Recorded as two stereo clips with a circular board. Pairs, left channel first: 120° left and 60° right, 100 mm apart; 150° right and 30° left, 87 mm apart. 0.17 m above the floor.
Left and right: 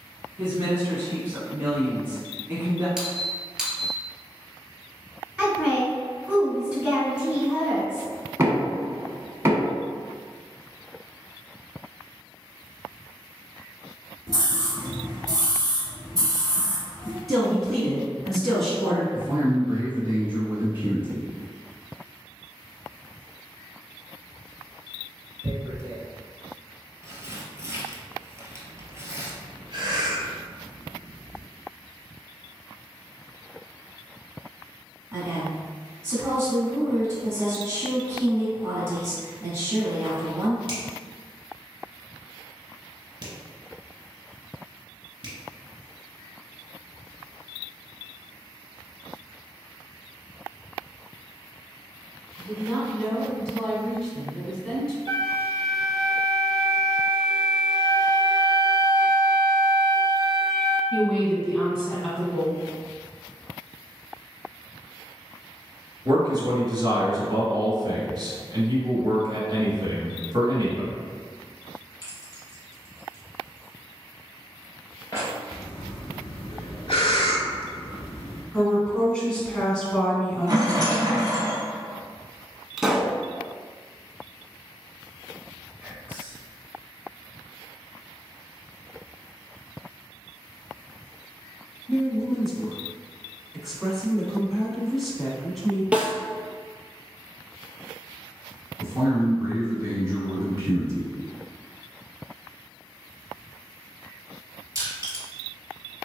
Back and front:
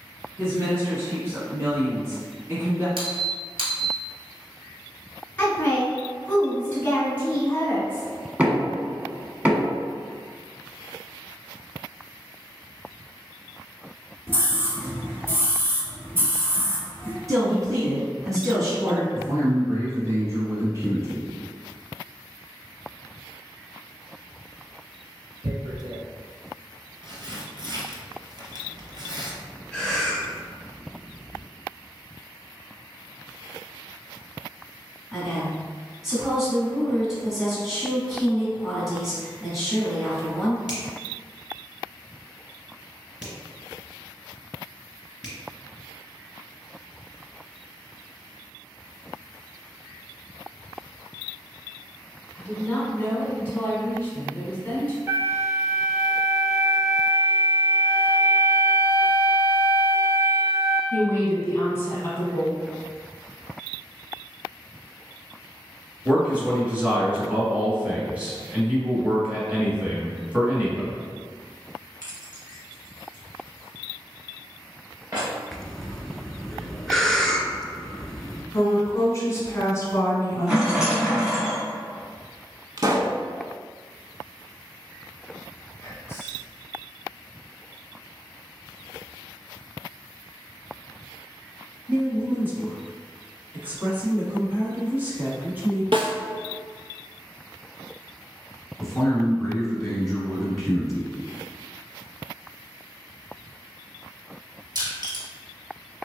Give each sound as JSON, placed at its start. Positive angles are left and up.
{"t": 0.4, "sound": "a woman speaking", "azimuth_deg": -5, "distance_m": 1.7}
{"t": 3.0, "sound": "a squeak", "azimuth_deg": 25, "distance_m": 1.1}
{"t": 5.4, "sound": "a woman speaking", "azimuth_deg": -125, "distance_m": 1.6}
{"t": 8.4, "sound": "knocking", "azimuth_deg": -30, "distance_m": 1.0}
{"t": 14.3, "sound": "a scream", "azimuth_deg": -20, "distance_m": 1.6}
{"t": 17.3, "sound": "a man speaking", "azimuth_deg": 35, "distance_m": 2.0}
{"t": 19.1, "sound": "a man speaking", "azimuth_deg": -5, "distance_m": 1.3}
{"t": 25.4, "sound": "tearing paper", "azimuth_deg": 0, "distance_m": 0.8}
{"t": 28.5, "sound": "breathing", "azimuth_deg": -70, "distance_m": 1.0}
{"t": 35.1, "sound": "a woman speaking", "azimuth_deg": -55, "distance_m": 1.6}
{"t": 40.7, "sound": "a finger snap", "azimuth_deg": -50, "distance_m": 2.0}
{"t": 52.4, "sound": "a woman speaking", "azimuth_deg": -175, "distance_m": 1.3}
{"t": 55.1, "sound": "a flute", "azimuth_deg": -40, "distance_m": 0.9}
{"t": 60.9, "sound": "a woman speaking", "azimuth_deg": -165, "distance_m": 1.6}
{"t": 66.0, "sound": "a man speaking", "azimuth_deg": -40, "distance_m": 1.5}
{"t": 72.0, "sound": "keys jangling", "azimuth_deg": 70, "distance_m": 1.9}
{"t": 75.5, "sound": "breathing", "azimuth_deg": 125, "distance_m": 0.5}
{"t": 78.5, "sound": "a woman speaking", "azimuth_deg": -165, "distance_m": 1.1}
{"t": 80.5, "sound": "a rattle", "azimuth_deg": -45, "distance_m": 1.0}
{"t": 82.8, "sound": "a pop", "azimuth_deg": 25, "distance_m": 0.5}
{"t": 85.8, "sound": "whispering", "azimuth_deg": -115, "distance_m": 1.1}
{"t": 91.9, "sound": "a woman speaking", "azimuth_deg": 30, "distance_m": 1.0}
{"t": 95.9, "sound": "a snare drum", "azimuth_deg": 15, "distance_m": 0.6}
{"t": 98.8, "sound": "a man speaking", "azimuth_deg": -65, "distance_m": 1.1}
{"t": 104.8, "sound": "crushing", "azimuth_deg": -5, "distance_m": 1.4}